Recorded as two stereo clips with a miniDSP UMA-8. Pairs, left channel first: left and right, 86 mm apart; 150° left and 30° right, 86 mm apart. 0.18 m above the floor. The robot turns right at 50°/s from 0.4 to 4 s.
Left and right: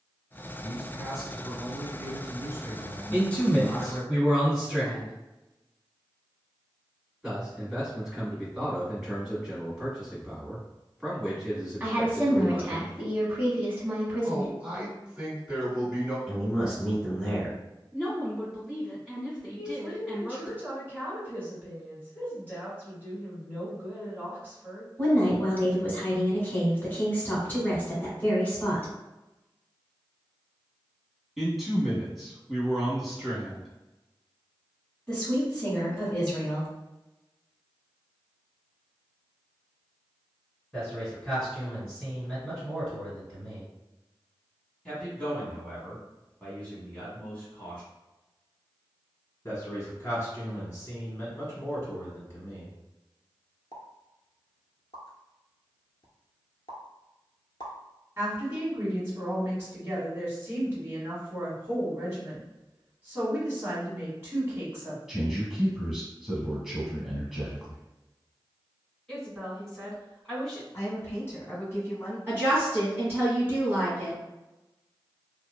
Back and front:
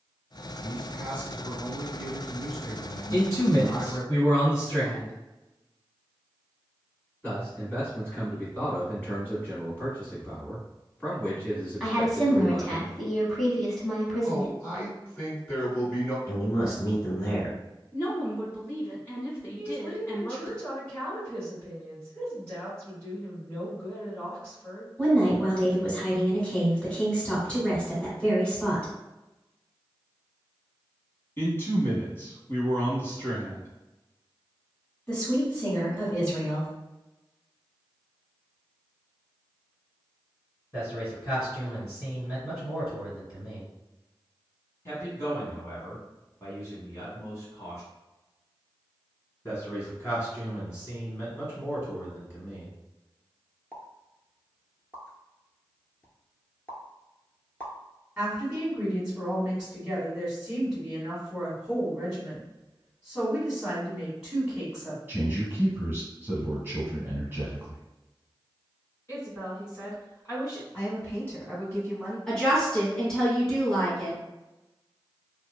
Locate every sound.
0.6 s a man speaking: 30° right, 1.1 m; by 4.1 s 140° left, 1.1 m
3.1 s a man speaking: 150° left, 2.0 m; by 5.1 s 165° right, 2.0 m
7.2 s a man speaking: 165° right, 1.6 m
11.8 s a woman speaking: 125° right, 1.0 m
14.2 s a man speaking: 160° right, 2.0 m
16.3 s a man speaking: 175° right, 1.9 m
17.9 s a woman speaking: 165° right, 1.7 m
19.6 s a woman speaking: 145° right, 1.8 m
25.0 s a woman speaking: 90° left, 1.3 m
31.4 s a man speaking: 175° right, 1.1 m
35.1 s a woman speaking: 135° left, 1.3 m
40.7 s a man speaking: 170° left, 2.0 m
44.9 s a man speaking: 150° left, 1.3 m
49.5 s a man speaking: 125° left, 1.7 m
53.7 s a pop: 80° left, 0.6 m
58.2 s a woman speaking: 105° right, 1.2 m
65.1 s a man speaking: 10° right, 1.2 m
69.1 s a woman speaking: 170° left, 1.8 m
70.7 s a woman speaking: 105° left, 1.5 m
72.3 s a woman speaking: 130° right, 1.7 m